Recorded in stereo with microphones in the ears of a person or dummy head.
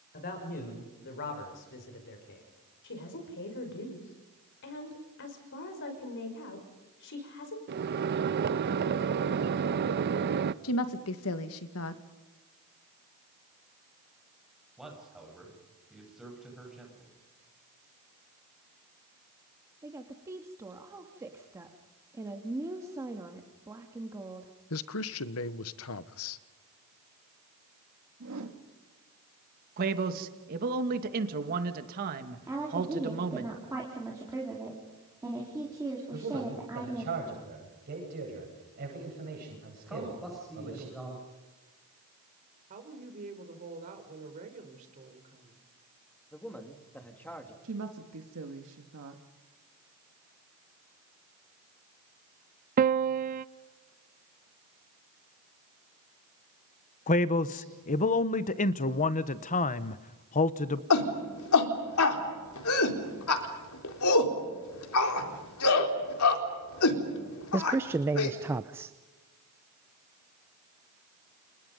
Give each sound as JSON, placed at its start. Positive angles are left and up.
{"t": 0.1, "sound": "a man speaking", "side_deg": 45, "distance_m": 6.5}
{"t": 2.8, "sound": "a woman speaking", "side_deg": 60, "distance_m": 5.5}
{"t": 7.7, "sound": "a microwave", "side_deg": -50, "distance_m": 0.8}
{"t": 10.6, "sound": "a woman speaking", "side_deg": 70, "distance_m": 2.0}
{"t": 14.8, "sound": "a man speaking", "side_deg": -5, "distance_m": 9.5}
{"t": 19.8, "sound": "a woman speaking", "side_deg": -15, "distance_m": 2.0}
{"t": 24.7, "sound": "a man speaking", "side_deg": 70, "distance_m": 1.3}
{"t": 28.2, "sound": "a whoosh", "side_deg": -85, "distance_m": 2.5}
{"t": 29.8, "sound": "a man speaking", "side_deg": -50, "distance_m": 2.5}
{"t": 32.5, "sound": "a woman speaking", "side_deg": -10, "distance_m": 3.5}
{"t": 36.1, "sound": "a man speaking", "side_deg": -50, "distance_m": 10.0}
{"t": 39.9, "sound": "a man speaking", "side_deg": 0, "distance_m": 7.0}
{"t": 42.7, "sound": "a woman speaking", "side_deg": -40, "distance_m": 4.0}
{"t": 46.3, "sound": "a man speaking", "side_deg": 5, "distance_m": 3.0}
{"t": 47.6, "sound": "a woman speaking", "side_deg": -65, "distance_m": 2.5}
{"t": 52.8, "sound": "a piano", "side_deg": -40, "distance_m": 0.6}
{"t": 57.1, "sound": "a man speaking", "side_deg": 35, "distance_m": 0.9}
{"t": 60.9, "sound": "a shout", "side_deg": 85, "distance_m": 3.5}
{"t": 67.5, "sound": "a man speaking", "side_deg": -15, "distance_m": 0.6}